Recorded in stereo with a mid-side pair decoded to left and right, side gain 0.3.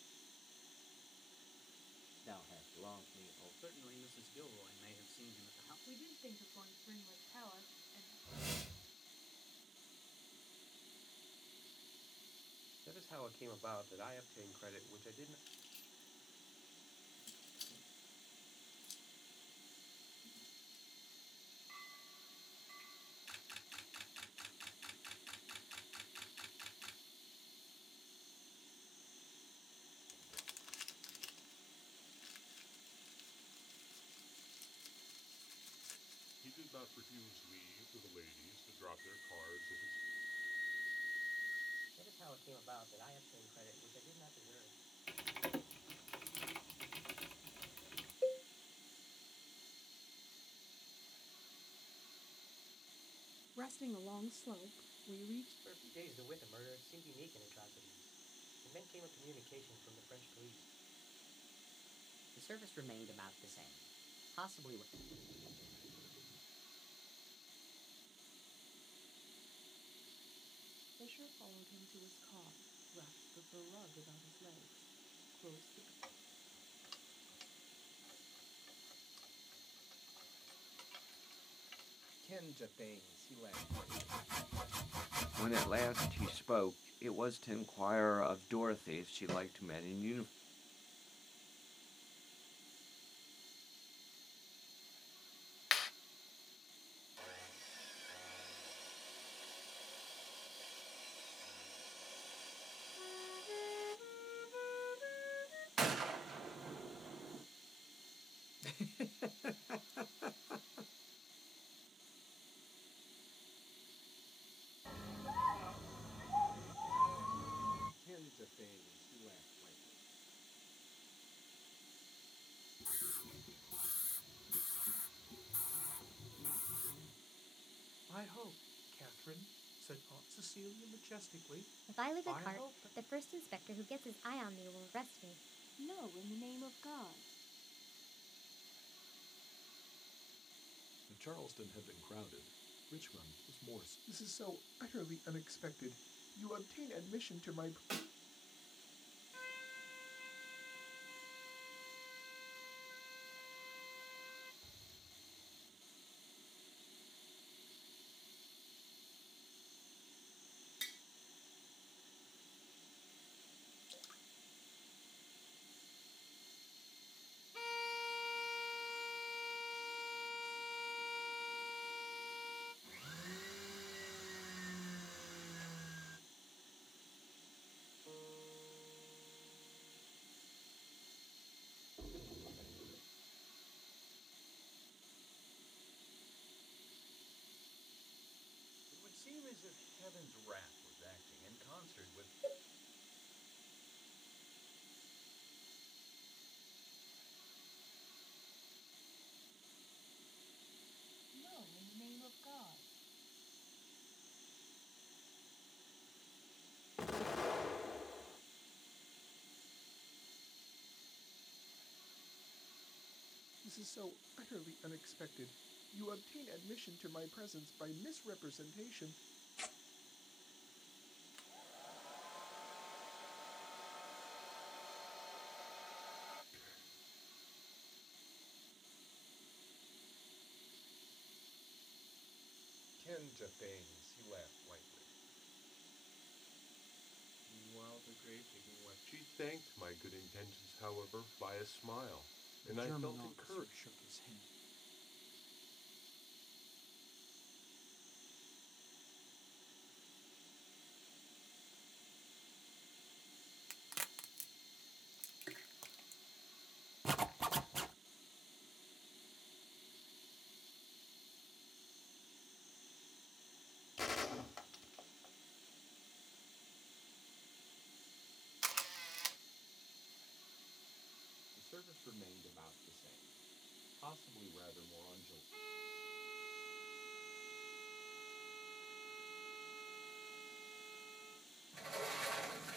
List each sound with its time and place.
2.2 s a man speaking: 30° left, 0.6 m
3.6 s a man speaking: 35° left, 0.7 m
5.9 s a woman speaking: 20° right, 1.5 m
8.2 s a whoosh: 30° right, 1.6 m
12.9 s a man speaking: 25° right, 1.0 m
15.5 s keys jangling: 45° left, 1.3 m
21.7 s a clink: 25° right, 1.5 m
23.3 s a camera shutter: 20° right, 1.5 m
30.1 s crumpling: 60° left, 0.6 m
36.4 s a man speaking: 35° left, 0.9 m
39.0 s a flute: 20° right, 1.2 m
42.0 s a man speaking: 55° right, 1.3 m
45.1 s typing on a keyboard: 10° right, 0.9 m
48.2 s a cowbell: 40° right, 0.9 m
53.6 s a woman speaking: straight ahead, 0.7 m
55.6 s a man speaking: 40° right, 1.5 m
62.4 s a man speaking: 45° right, 0.7 m
64.9 s a splash: 55° right, 0.6 m
71.0 s a woman speaking: 70° right, 0.7 m
76.0 s keys jangling: 35° right, 1.6 m
82.2 s a man speaking: 35° right, 1.0 m
83.5 s sawing: 30° right, 1.8 m
85.4 s a man speaking: 20° left, 0.5 m
89.3 s a snare drum: 30° right, 1.6 m
95.7 s a clap: 65° left, 0.6 m
97.2 s sawing: 35° right, 1.7 m
103.0 s a flute: 65° left, 0.5 m
105.8 s a gunshot: 65° right, 0.8 m
108.6 s a giggle: 40° left, 0.5 m
114.8 s a scream: 25° right, 1.4 m
118.0 s a man speaking: 40° left, 0.6 m
122.8 s a scream: 45° left, 0.6 m
128.1 s a man speaking: 10° right, 1.1 m
131.9 s a woman speaking: 35° right, 0.7 m
135.8 s a woman speaking: 20° left, 0.6 m
141.1 s a man speaking: 45° left, 0.5 m
144.1 s a man speaking: 55° left, 0.8 m
147.9 s a snare drum: 70° right, 1.4 m
149.3 s a trumpet: 45° left, 0.6 m
154.6 s an explosion: 30° right, 1.6 m
160.8 s tapping: 15° right, 0.6 m
163.9 s dripping: 40° left, 0.6 m
167.5 s a violin: 35° left, 1.1 m
172.8 s a blender: 30° right, 1.7 m
178.1 s a guitar: 55° right, 1.1 m
182.0 s a splash: 40° right, 1.3 m
188.9 s a man speaking: 35° right, 1.5 m
192.4 s a cowbell: 15° left, 0.8 m
201.3 s a woman speaking: 35° right, 1.7 m
207.0 s an explosion: 45° left, 0.5 m
213.6 s a man speaking: 5° left, 0.5 m
219.6 s tearing paper: 25° left, 0.7 m
221.3 s a hair dryer: 10° left, 0.7 m
226.5 s whispering: 50° left, 1.0 m
233.0 s a man speaking: 35° right, 1.5 m
237.5 s a man speaking: 30° right, 1.7 m
239.1 s a man speaking: 35° left, 0.9 m
242.6 s a man speaking: 20° right, 0.7 m
253.7 s a crack: 50° right, 0.7 m
257.1 s a zipper: 40° right, 0.5 m
264.0 s a gunshot: 45° left, 0.9 m
268.6 s a camera shutter: 45° right, 0.5 m
271.6 s a man speaking: 40° right, 1.0 m
275.5 s a violin: 65° right, 0.8 m
281.7 s a sliding door: 60° right, 1.2 m